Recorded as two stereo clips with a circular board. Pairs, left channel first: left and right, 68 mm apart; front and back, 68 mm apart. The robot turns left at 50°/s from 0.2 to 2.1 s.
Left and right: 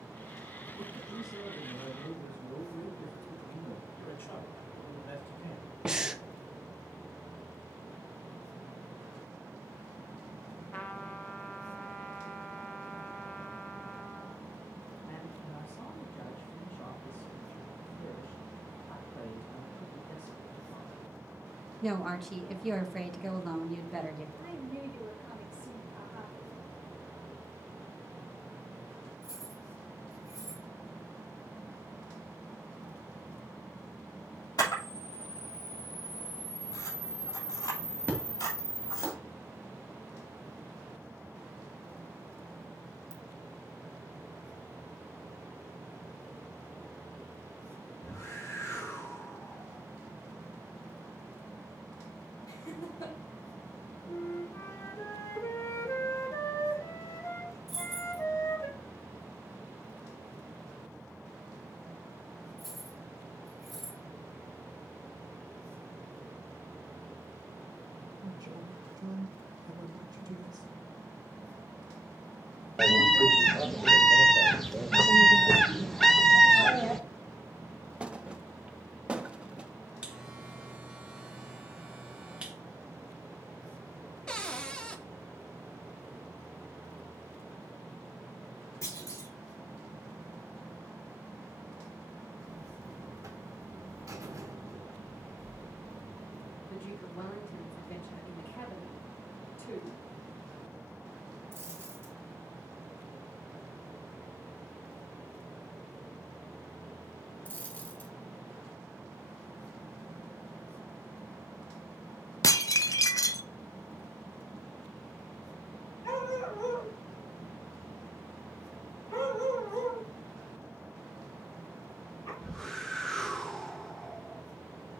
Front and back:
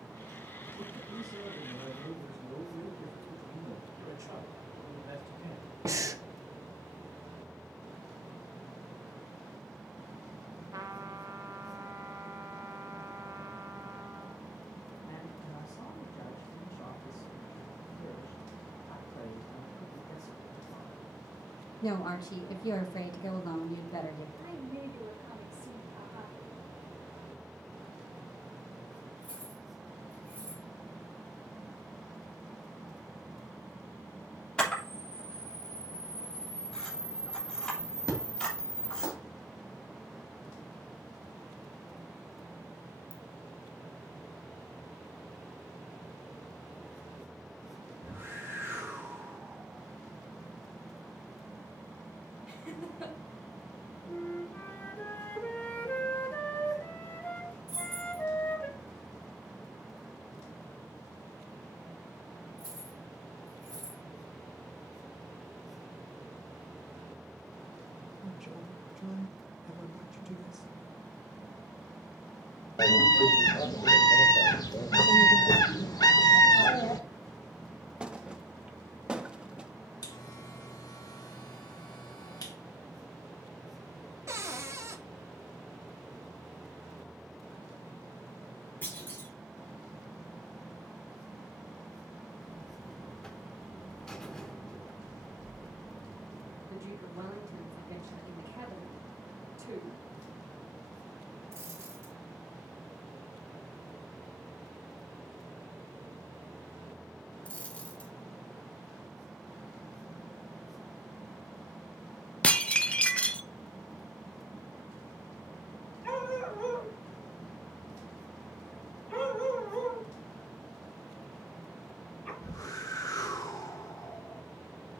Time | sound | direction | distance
0.7 | a man speaking | 145° right | 5.5 m
4.0 | a man speaking | 145° left | 6 m
5.8 | breathing | 165° right | 0.7 m
10.7 | a trumpet | 155° left | 0.8 m
15.1 | a man speaking | 35° left | 1.4 m
21.8 | a woman speaking | 5° left | 1.5 m
24.4 | a woman speaking | 155° right | 3 m
29.2 | keys jangling | 70° left | 5.5 m
34.6 | a camera shutter | 75° left | 3 m
38.1 | an explosion | 35° left | 2 m
43.1 | a ringtone | 55° right | 1.7 m
48.0 | a whoosh | 130° left | 5 m
52.5 | laughter | 100° left | 4.5 m
54.1 | a flute | 60° left | 1.2 m
57.7 | keys jangling | straight ahead | 1.9 m
62.6 | keys jangling | straight behind | 3.5 m
68.2 | a man speaking | 100° right | 1.6 m
72.8 | a scream | 5° left | 1.2 m
78.0 | a thud | 130° right | 0.6 m
80.0 | a buzzer | 15° right | 1.4 m
84.3 | a cupboard door | 160° left | 0.9 m
88.8 | a clunk | 60° left | 4 m
92.4 | a buzzer | 80° right | 1.2 m
96.7 | a woman speaking | 145° left | 3 m
101.5 | a dropped coin | 140° right | 3 m
107.5 | a dropped coin | 50° left | 1.1 m
112.4 | dishes clattering | 70° left | 0.5 m
116.0 | a dog barking | 70° left | 5.5 m
122.4 | a whoosh | 10° left | 1.1 m